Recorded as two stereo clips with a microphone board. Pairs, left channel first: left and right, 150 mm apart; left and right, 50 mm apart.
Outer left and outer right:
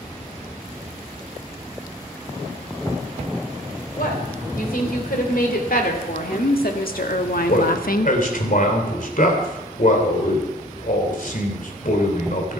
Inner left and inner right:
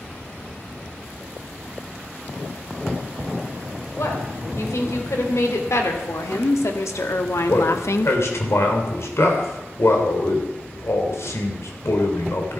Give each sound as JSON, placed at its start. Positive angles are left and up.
{"t": 4.0, "sound": "a woman speaking", "side_deg": 85, "distance_m": 4.0}
{"t": 7.5, "sound": "a man speaking", "side_deg": 65, "distance_m": 3.0}